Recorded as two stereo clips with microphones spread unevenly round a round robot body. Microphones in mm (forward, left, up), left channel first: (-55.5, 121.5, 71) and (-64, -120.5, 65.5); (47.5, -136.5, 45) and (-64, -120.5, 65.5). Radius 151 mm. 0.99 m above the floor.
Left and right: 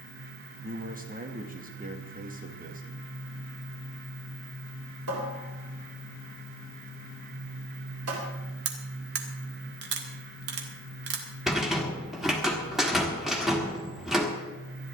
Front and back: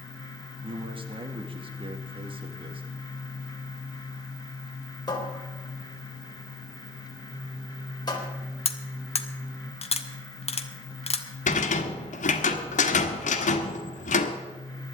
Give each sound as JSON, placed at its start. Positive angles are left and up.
{"t": 0.6, "sound": "a man speaking", "azimuth_deg": -145, "distance_m": 2.5}
{"t": 5.1, "sound": "a cupboard door", "azimuth_deg": -60, "distance_m": 4.5}
{"t": 8.7, "sound": "cutlery clinking", "azimuth_deg": -40, "distance_m": 1.4}
{"t": 11.5, "sound": "a rattle", "azimuth_deg": -5, "distance_m": 1.3}